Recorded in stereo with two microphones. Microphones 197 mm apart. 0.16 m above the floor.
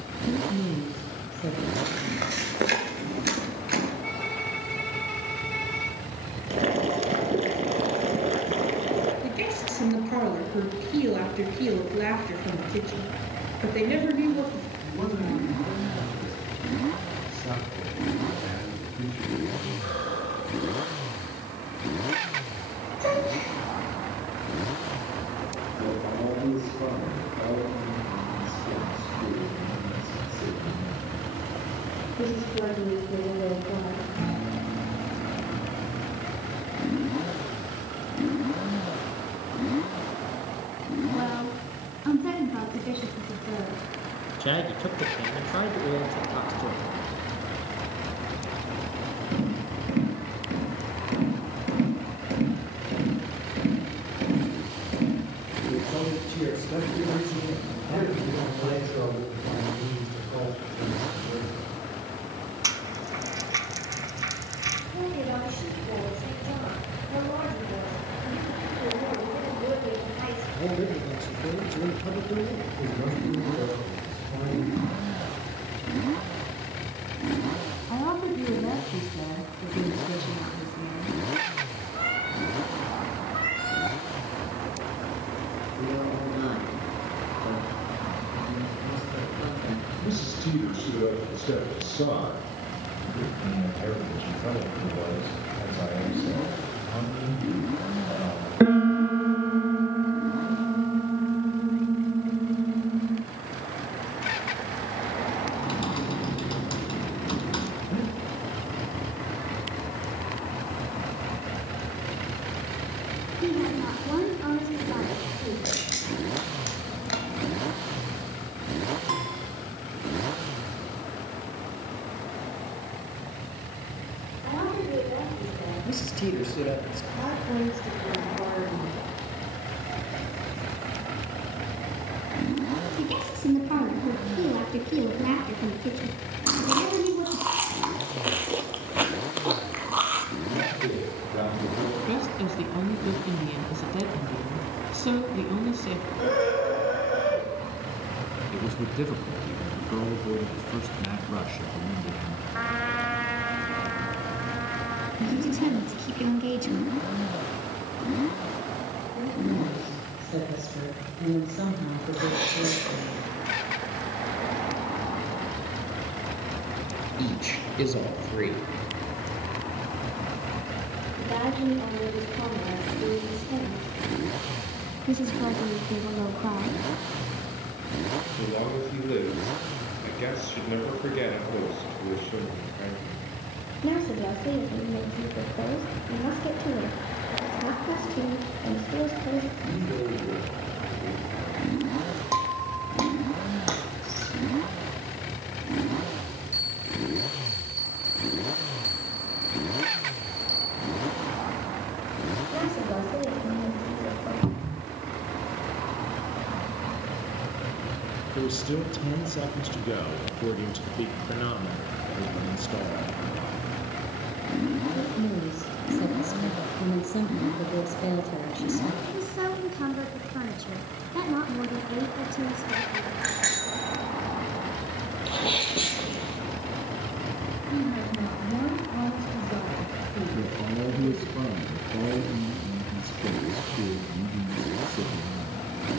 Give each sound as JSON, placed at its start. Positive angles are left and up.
{"t": 0.3, "sound": "a woman speaking", "side_deg": 20, "distance_m": 1.2}
{"t": 1.8, "sound": "footsteps", "side_deg": -65, "distance_m": 4.0}
{"t": 4.0, "sound": "a violin", "side_deg": 0, "distance_m": 7.5}
{"t": 6.5, "sound": "boiling", "side_deg": -35, "distance_m": 1.4}
{"t": 9.2, "sound": "a woman speaking", "side_deg": -55, "distance_m": 3.5}
{"t": 14.8, "sound": "a man speaking", "side_deg": -25, "distance_m": 7.0}
{"t": 19.8, "sound": "breathing", "side_deg": 85, "distance_m": 6.5}
{"t": 23.0, "sound": "a gasp", "side_deg": -20, "distance_m": 5.0}
{"t": 25.8, "sound": "a man speaking", "side_deg": -70, "distance_m": 6.5}
{"t": 32.2, "sound": "a woman speaking", "side_deg": 30, "distance_m": 4.0}
{"t": 34.1, "sound": "a guitar", "side_deg": -10, "distance_m": 2.0}
{"t": 41.1, "sound": "a woman speaking", "side_deg": -5, "distance_m": 1.8}
{"t": 44.4, "sound": "a man speaking", "side_deg": 30, "distance_m": 1.5}
{"t": 49.3, "sound": "a rattle", "side_deg": -65, "distance_m": 3.5}
{"t": 55.7, "sound": "a man speaking", "side_deg": 10, "distance_m": 6.0}
{"t": 57.9, "sound": "a man speaking", "side_deg": -80, "distance_m": 8.0}
{"t": 62.6, "sound": "a rattle", "side_deg": -20, "distance_m": 0.6}
{"t": 64.9, "sound": "a woman speaking", "side_deg": -50, "distance_m": 4.5}
{"t": 70.5, "sound": "a man speaking", "side_deg": 25, "distance_m": 2.5}
{"t": 72.8, "sound": "a man speaking", "side_deg": -45, "distance_m": 6.5}
{"t": 74.8, "sound": "an explosion", "side_deg": -15, "distance_m": 1.9}
{"t": 77.9, "sound": "a woman speaking", "side_deg": 25, "distance_m": 1.5}
{"t": 82.0, "sound": "a cat meowing", "side_deg": 25, "distance_m": 2.0}
{"t": 85.8, "sound": "a man speaking", "side_deg": -75, "distance_m": 4.5}
{"t": 90.0, "sound": "a man speaking", "side_deg": 75, "distance_m": 4.5}
{"t": 93.0, "sound": "a man speaking", "side_deg": 10, "distance_m": 5.5}
{"t": 98.6, "sound": "a piano", "side_deg": -10, "distance_m": 0.6}
{"t": 105.6, "sound": "typing on a keyboard", "side_deg": 25, "distance_m": 1.7}
{"t": 107.8, "sound": "breathing", "side_deg": 65, "distance_m": 5.5}
{"t": 113.4, "sound": "a woman speaking", "side_deg": -15, "distance_m": 7.5}
{"t": 115.6, "sound": "crushing", "side_deg": 70, "distance_m": 1.6}
{"t": 119.0, "sound": "a piano", "side_deg": -35, "distance_m": 2.0}
{"t": 124.4, "sound": "a woman speaking", "side_deg": -80, "distance_m": 8.5}
{"t": 125.8, "sound": "a man speaking", "side_deg": 45, "distance_m": 2.5}
{"t": 127.2, "sound": "a woman speaking", "side_deg": -15, "distance_m": 4.5}
{"t": 133.0, "sound": "a woman speaking", "side_deg": -40, "distance_m": 1.4}
{"t": 136.5, "sound": "chewing", "side_deg": -10, "distance_m": 1.3}
{"t": 140.4, "sound": "a man speaking", "side_deg": -80, "distance_m": 8.5}
{"t": 142.1, "sound": "a woman speaking", "side_deg": -35, "distance_m": 1.6}
{"t": 146.2, "sound": "a scream", "side_deg": 80, "distance_m": 6.5}
{"t": 148.5, "sound": "a man speaking", "side_deg": 5, "distance_m": 1.2}
{"t": 152.5, "sound": "a trumpet", "side_deg": -5, "distance_m": 2.5}
{"t": 155.2, "sound": "a woman speaking", "side_deg": -40, "distance_m": 1.4}
{"t": 159.2, "sound": "a woman speaking", "side_deg": -65, "distance_m": 5.5}
{"t": 162.1, "sound": "a sneeze", "side_deg": -80, "distance_m": 8.5}
{"t": 167.2, "sound": "a man speaking", "side_deg": 55, "distance_m": 2.5}
{"t": 171.2, "sound": "a woman speaking", "side_deg": -35, "distance_m": 5.0}
{"t": 175.1, "sound": "a woman speaking", "side_deg": -25, "distance_m": 1.1}
{"t": 178.4, "sound": "a man speaking", "side_deg": 60, "distance_m": 3.0}
{"t": 183.8, "sound": "a woman speaking", "side_deg": 25, "distance_m": 3.0}
{"t": 189.6, "sound": "a man speaking", "side_deg": -25, "distance_m": 6.0}
{"t": 192.3, "sound": "breaking glass", "side_deg": -15, "distance_m": 2.5}
{"t": 196.5, "sound": "a bell", "side_deg": -65, "distance_m": 4.0}
{"t": 202.5, "sound": "a woman speaking", "side_deg": -15, "distance_m": 7.5}
{"t": 204.4, "sound": "a cupboard door", "side_deg": -30, "distance_m": 0.6}
{"t": 208.3, "sound": "a man speaking", "side_deg": 30, "distance_m": 1.6}
{"t": 214.9, "sound": "a woman speaking", "side_deg": 30, "distance_m": 2.5}
{"t": 219.0, "sound": "a woman speaking", "side_deg": -20, "distance_m": 1.5}
{"t": 223.2, "sound": "a bicycle bell", "side_deg": 0, "distance_m": 8.0}
{"t": 225.3, "sound": "a sneeze", "side_deg": 25, "distance_m": 4.0}
{"t": 227.7, "sound": "a woman speaking", "side_deg": 20, "distance_m": 2.5}
{"t": 230.3, "sound": "a man speaking", "side_deg": -30, "distance_m": 1.3}